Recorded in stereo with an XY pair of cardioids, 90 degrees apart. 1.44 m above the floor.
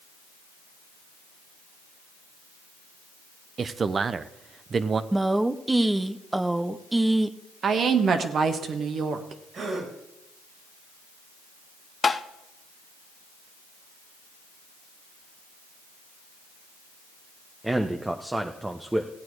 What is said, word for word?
If the latter, then what? Mo, E, O, E. I ain't much advice to New York. Andy caught sight of Tom Swift.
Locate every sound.
3.6 s a man speaking: 45° right, 0.7 m
5.1 s a woman speaking: 15° right, 0.7 m
7.6 s a woman speaking: 60° right, 1.4 m
9.5 s a gasp: 60° right, 3 m
12.0 s tapping: 35° left, 0.6 m
17.6 s a man speaking: 15° right, 0.9 m